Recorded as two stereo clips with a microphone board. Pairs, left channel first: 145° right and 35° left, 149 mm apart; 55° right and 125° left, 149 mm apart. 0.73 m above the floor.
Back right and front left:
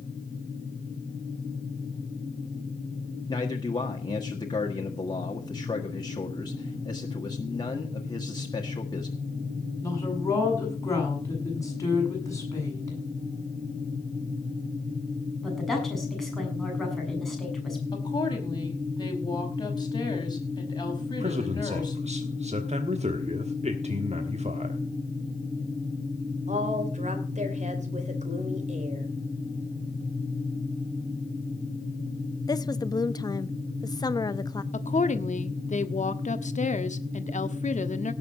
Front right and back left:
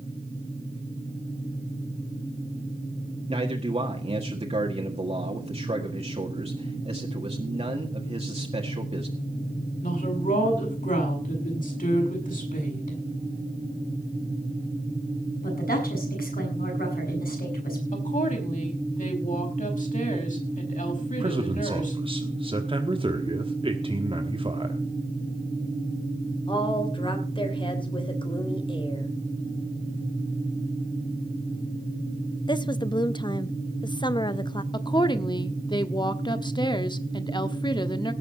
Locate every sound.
3.3 s a man speaking: 160° left, 1.6 m
9.8 s a woman speaking: 75° right, 7.5 m
15.4 s a woman speaking: 55° right, 6.5 m
17.9 s a woman speaking: 85° right, 5 m
21.2 s a man speaking: 75° left, 1.3 m
26.5 s a woman speaking: straight ahead, 3 m
32.5 s a woman speaking: 95° right, 0.7 m
34.7 s a woman speaking: 115° right, 1.2 m